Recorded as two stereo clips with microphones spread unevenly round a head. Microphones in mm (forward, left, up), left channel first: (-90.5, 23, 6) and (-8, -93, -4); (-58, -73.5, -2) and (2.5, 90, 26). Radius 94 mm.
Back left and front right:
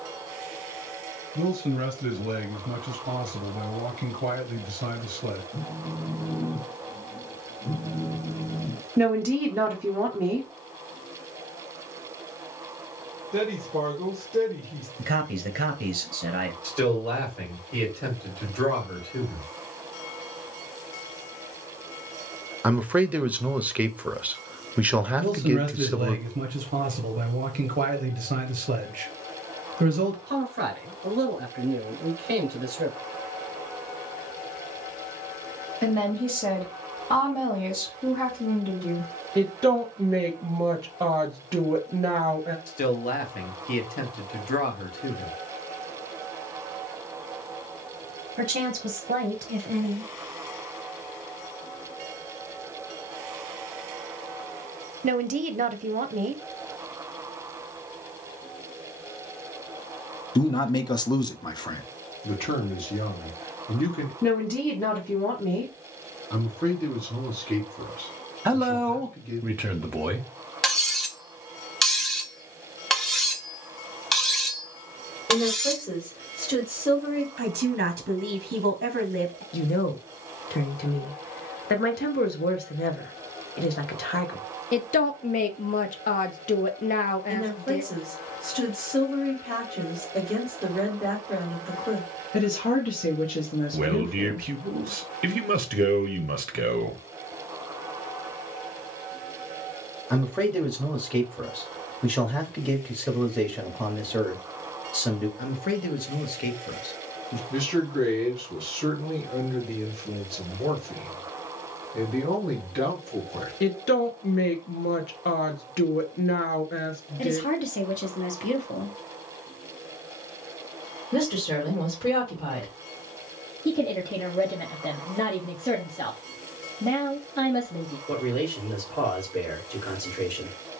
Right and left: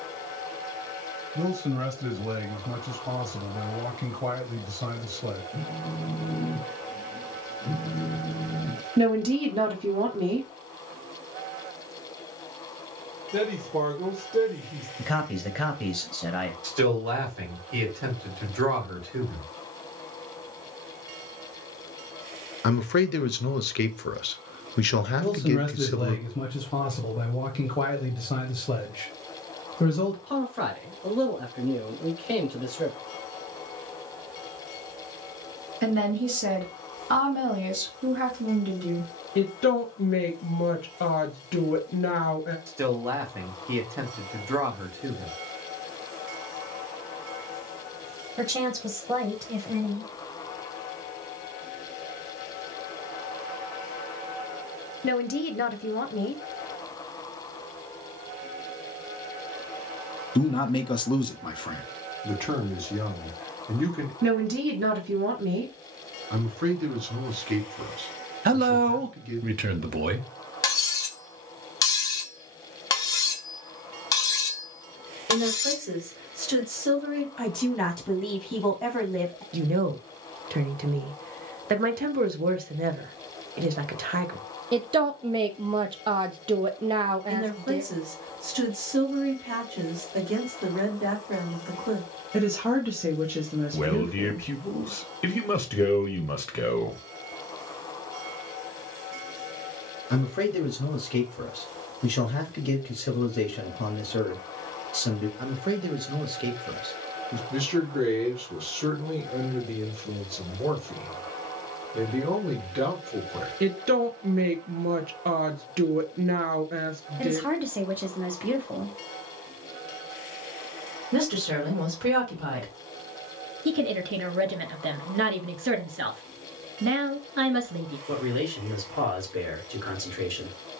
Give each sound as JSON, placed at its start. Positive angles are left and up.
{"t": 1.4, "sound": "a man speaking", "azimuth_deg": -5, "distance_m": 1.1}
{"t": 5.5, "sound": "a phone buzzing", "azimuth_deg": -175, "distance_m": 0.9}
{"t": 9.0, "sound": "a woman speaking", "azimuth_deg": 25, "distance_m": 0.7}
{"t": 13.3, "sound": "a man speaking", "azimuth_deg": 20, "distance_m": 1.3}
{"t": 15.0, "sound": "a man speaking", "azimuth_deg": -20, "distance_m": 0.8}
{"t": 16.6, "sound": "a man speaking", "azimuth_deg": 45, "distance_m": 2.0}
{"t": 22.6, "sound": "a man speaking", "azimuth_deg": -135, "distance_m": 0.6}
{"t": 25.2, "sound": "a man speaking", "azimuth_deg": -40, "distance_m": 0.7}
{"t": 30.3, "sound": "a man speaking", "azimuth_deg": -10, "distance_m": 0.7}
{"t": 35.8, "sound": "a woman speaking", "azimuth_deg": 60, "distance_m": 2.0}
{"t": 39.4, "sound": "a woman speaking", "azimuth_deg": -120, "distance_m": 0.7}
{"t": 42.7, "sound": "a man speaking", "azimuth_deg": 145, "distance_m": 0.9}
{"t": 48.4, "sound": "a woman speaking", "azimuth_deg": -5, "distance_m": 1.2}
{"t": 55.0, "sound": "a woman speaking", "azimuth_deg": -80, "distance_m": 0.5}
{"t": 60.4, "sound": "a man speaking", "azimuth_deg": -175, "distance_m": 0.7}
{"t": 62.2, "sound": "a man speaking", "azimuth_deg": 145, "distance_m": 1.1}
{"t": 64.2, "sound": "a woman speaking", "azimuth_deg": 45, "distance_m": 1.2}
{"t": 66.3, "sound": "a man speaking", "azimuth_deg": 50, "distance_m": 1.0}
{"t": 68.5, "sound": "a man speaking", "azimuth_deg": 25, "distance_m": 0.5}
{"t": 70.6, "sound": "cutlery clinking", "azimuth_deg": -165, "distance_m": 0.6}
{"t": 75.3, "sound": "a woman speaking", "azimuth_deg": 45, "distance_m": 2.0}
{"t": 77.4, "sound": "a woman speaking", "azimuth_deg": -20, "distance_m": 0.9}
{"t": 79.5, "sound": "a woman speaking", "azimuth_deg": 105, "distance_m": 0.6}
{"t": 84.7, "sound": "a woman speaking", "azimuth_deg": 120, "distance_m": 0.6}
{"t": 87.3, "sound": "a woman speaking", "azimuth_deg": 35, "distance_m": 2.0}
{"t": 92.3, "sound": "a woman speaking", "azimuth_deg": 145, "distance_m": 0.8}
{"t": 93.7, "sound": "a man speaking", "azimuth_deg": -30, "distance_m": 0.7}
{"t": 100.1, "sound": "a man speaking", "azimuth_deg": -150, "distance_m": 0.8}
{"t": 105.4, "sound": "a man speaking", "azimuth_deg": 130, "distance_m": 0.9}
{"t": 107.5, "sound": "a man speaking", "azimuth_deg": 15, "distance_m": 1.7}
{"t": 113.6, "sound": "a woman speaking", "azimuth_deg": 105, "distance_m": 0.8}
{"t": 117.2, "sound": "a woman speaking", "azimuth_deg": 145, "distance_m": 1.1}
{"t": 121.1, "sound": "a woman speaking", "azimuth_deg": 55, "distance_m": 1.9}
{"t": 123.7, "sound": "a woman speaking", "azimuth_deg": 55, "distance_m": 0.7}
{"t": 128.1, "sound": "a man speaking", "azimuth_deg": 50, "distance_m": 2.0}